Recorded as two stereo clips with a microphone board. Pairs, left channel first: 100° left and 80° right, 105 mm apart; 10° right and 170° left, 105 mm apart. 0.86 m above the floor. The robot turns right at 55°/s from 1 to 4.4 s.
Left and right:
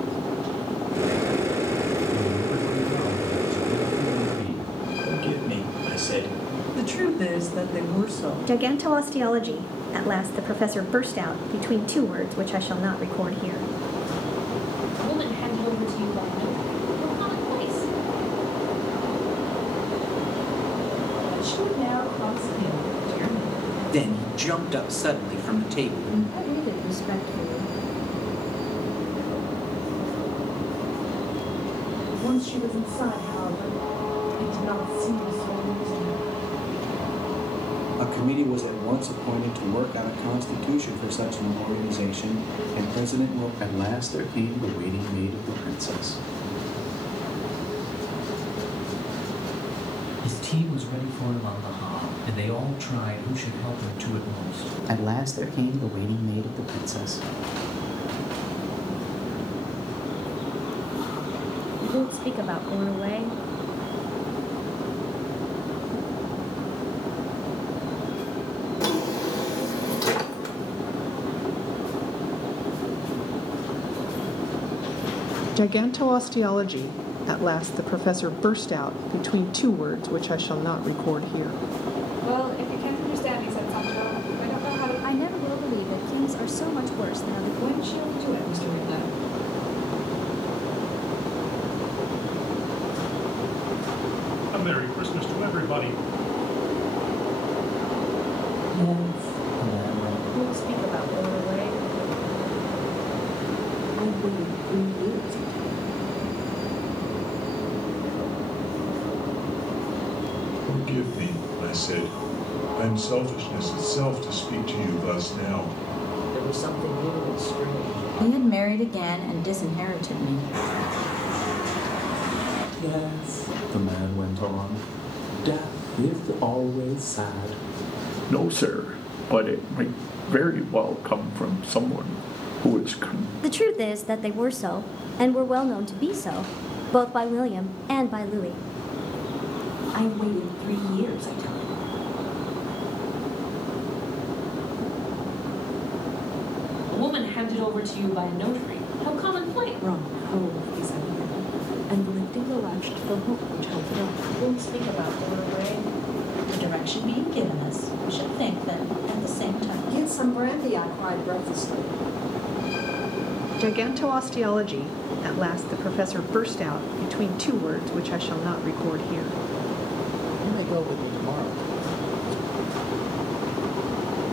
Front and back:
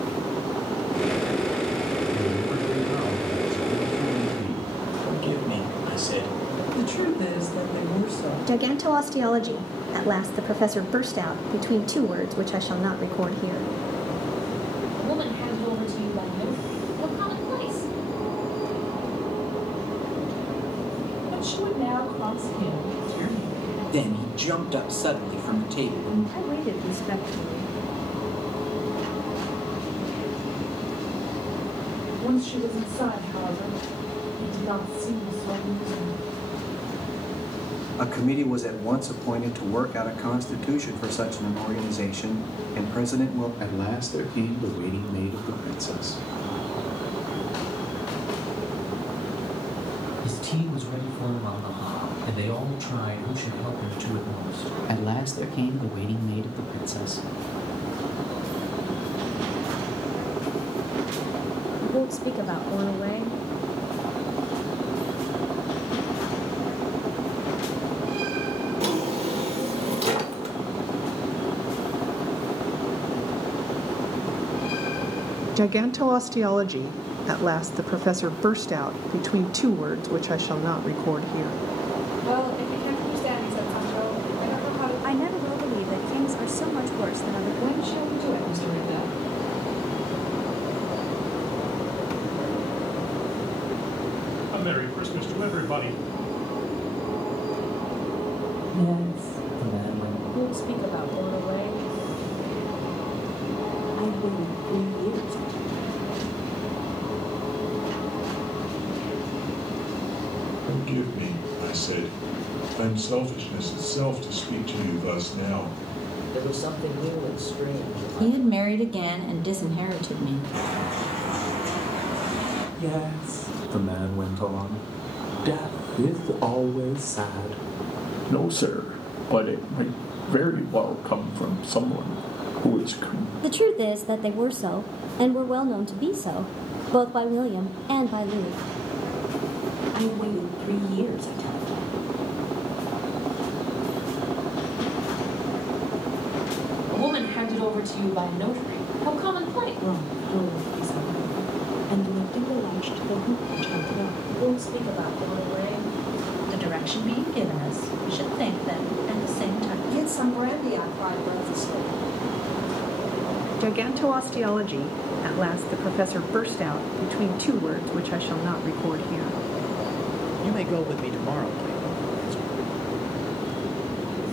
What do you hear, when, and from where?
2.1 s a man speaking: 45° left, 3 m; by 4.7 s 170° left, 3 m
5.0 s a man speaking: 130° left, 3 m
6.8 s a woman speaking: 10° left, 1.7 m
8.5 s a woman speaking: 145° right, 1.0 m
15.0 s a woman speaking: 130° left, 4.5 m
21.3 s a woman speaking: 140° left, 4 m
23.9 s a man speaking: 165° right, 1.5 m
26.3 s a woman speaking: 55° left, 1.3 m
32.2 s a woman speaking: 135° left, 3.5 m
38.0 s a man speaking: 70° right, 1.6 m
43.6 s a man speaking: 40° left, 1.6 m
50.2 s a man speaking: 125° left, 5 m
54.9 s a man speaking: 25° right, 1.5 m
61.8 s a woman speaking: 20° right, 0.8 m
68.8 s a drawer: 155° left, 1.8 m
75.6 s a woman speaking: 125° left, 0.5 m
82.2 s a woman speaking: 130° left, 3.5 m
85.0 s a woman speaking: 120° left, 0.6 m
87.6 s a woman speaking: 140° left, 4 m
94.5 s a man speaking: 120° left, 3.5 m
98.7 s a man speaking: 145° left, 4.5 m
100.2 s a woman speaking: 20° left, 1.3 m
104.0 s a woman speaking: 40° right, 1.1 m
110.7 s a man speaking: 145° left, 2.5 m
116.3 s a man speaking: 155° left, 3.5 m
118.2 s a woman speaking: 150° left, 1.2 m
120.5 s footsteps: 160° left, 4 m; by 122.7 s 140° left, 3.5 m
122.8 s a man speaking: 105° left, 1.7 m
128.3 s a man speaking: 25° left, 1.3 m
133.4 s a woman speaking: 170° right, 0.8 m
139.9 s a woman speaking: 150° left, 4 m
146.9 s a woman speaking: 115° left, 3.5 m
149.8 s a woman speaking: 10° right, 1.2 m
154.3 s a woman speaking: 125° left, 4 m
156.5 s a woman speaking: 90° left, 2 m
159.9 s a woman speaking: 140° left, 2.5 m
163.6 s a woman speaking: 145° right, 0.8 m
170.4 s a man speaking: 95° right, 0.9 m